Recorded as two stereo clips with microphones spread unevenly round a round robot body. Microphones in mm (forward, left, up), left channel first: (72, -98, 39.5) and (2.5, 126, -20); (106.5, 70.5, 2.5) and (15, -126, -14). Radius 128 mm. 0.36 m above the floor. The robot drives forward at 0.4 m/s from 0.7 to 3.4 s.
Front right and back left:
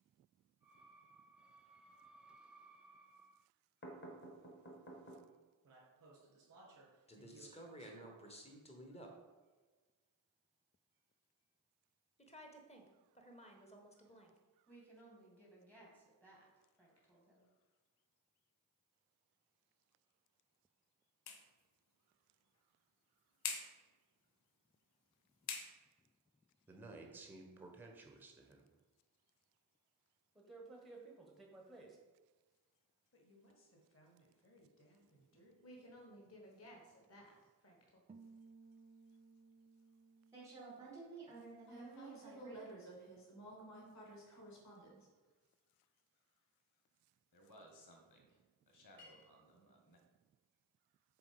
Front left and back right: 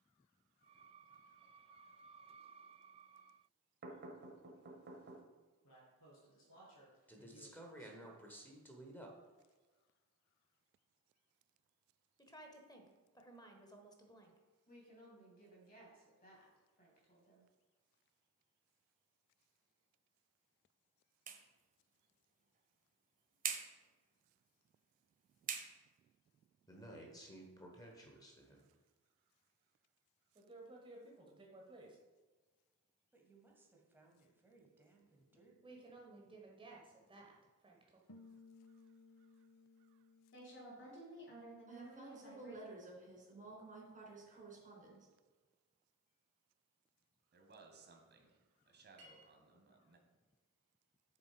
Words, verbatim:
When I posted this launcher... Did this discovery I now proceed to lead up? She tried to think, but her mind was almost a blank. We can only give a guess at that, Frank told her. The night seemed portentous to him. But there are plenty of people to take my place. But you must have found it very damp and dirty. We can only give a guess at that, Frank told her. They shall abundantly earn the I have found several letters of his among my father's correspondence. There was something, a shadow upon them. Uh,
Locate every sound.
3.8 s knocking: 125° right, 1.3 m
5.6 s a man speaking: 95° left, 4.5 m
7.1 s a man speaking: 15° right, 1.3 m
12.2 s a woman speaking: 5° right, 1.3 m
14.7 s a woman speaking: 20° left, 3 m
21.3 s a clap: 80° right, 1.0 m
26.7 s a man speaking: 125° left, 1.1 m
30.4 s a man speaking: 175° right, 1.3 m
33.1 s a woman speaking: 35° right, 2 m
35.6 s a woman speaking: 65° right, 1.3 m
38.1 s a guitar: 40° left, 0.6 m
40.3 s a woman speaking: 40° left, 3 m
41.7 s a woman speaking: 65° right, 3.5 m
47.3 s a man speaking: 80° right, 1.9 m
49.0 s a clink: 115° right, 3 m